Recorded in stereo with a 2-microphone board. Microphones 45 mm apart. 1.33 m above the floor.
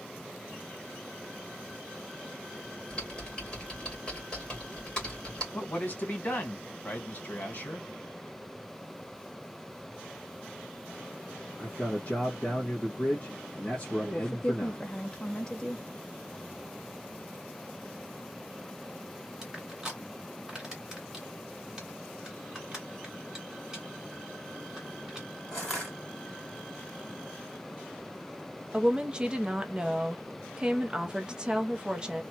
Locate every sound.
2.9 s typing on a keyboard: 20° left (ahead or behind), 1.6 m
5.5 s a man speaking: 40° left (ahead or behind), 1.3 m
11.6 s a man speaking: 35° left (ahead or behind), 1.5 m
14.0 s a woman speaking: 15° left (ahead or behind), 0.6 m
19.4 s crushing: 10° right (ahead or behind), 2 m
25.5 s crushing: 10° left (ahead or behind), 2 m
28.7 s a woman speaking: 20° right (ahead or behind), 0.7 m